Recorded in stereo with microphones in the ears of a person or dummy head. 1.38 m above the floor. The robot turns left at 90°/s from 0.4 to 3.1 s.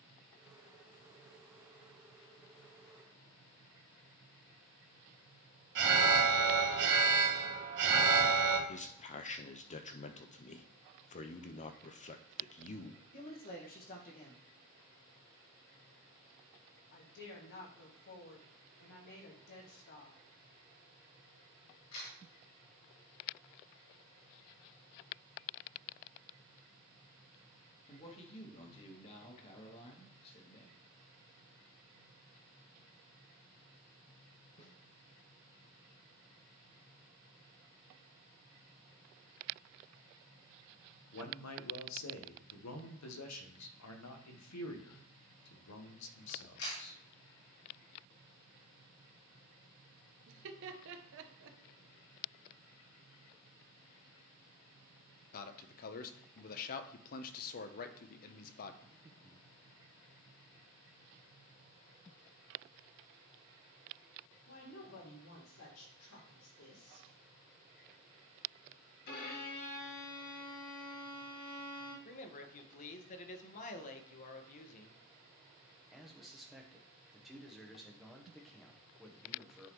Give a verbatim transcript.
This passion is detrimental to me, for you do not reflect that you... A few minutes later, she stopped again. I dare not go forward, and I made a dead stop. And what are you going to do now, Caroline? Said May. One might well say the Roman possessions are not inferior to the Romans themselves. Got up to the colors, and with a shout he plunged his sword right through the enemy's body. Why, nobody wants such truck as this. Remember, if you please, that it is my leg you are abusing. As was suspected, the two deserters had gone to the camp where the beaver fur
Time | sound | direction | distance
5.8 | an alarm | 65° right (ahead or behind) | 2.0 m
8.7 | a man speaking | 35° left (ahead or behind) | 0.6 m
13.1 | a man speaking | 40° left (ahead or behind) | 1.6 m
16.9 | a woman speaking | 55° left (ahead or behind) | 1.5 m
21.9 | a camera shutter | 70° left (ahead or behind) | 3 m
27.9 | a man speaking | 35° left (ahead or behind) | 1.3 m
34.6 | a snare drum | 40° left (ahead or behind) | 3 m
41.1 | a man speaking | 80° left | 1.1 m
46.6 | a camera shutter | 85° left | 3.5 m
50.3 | laughter | 70° right (ahead or behind) | 1.0 m
55.3 | a man speaking | 50° left (ahead or behind) | 0.6 m
58.8 | breathing | 20° right (ahead or behind) | 0.6 m
64.5 | a woman speaking | 75° left (ahead or behind) | 3.5 m
69.1 | a violin | 55° left (ahead or behind) | 1.6 m
72.0 | a man speaking | 45° left (ahead or behind) | 1.1 m
75.9 | a man speaking | centre (ahead or behind) | 0.9 m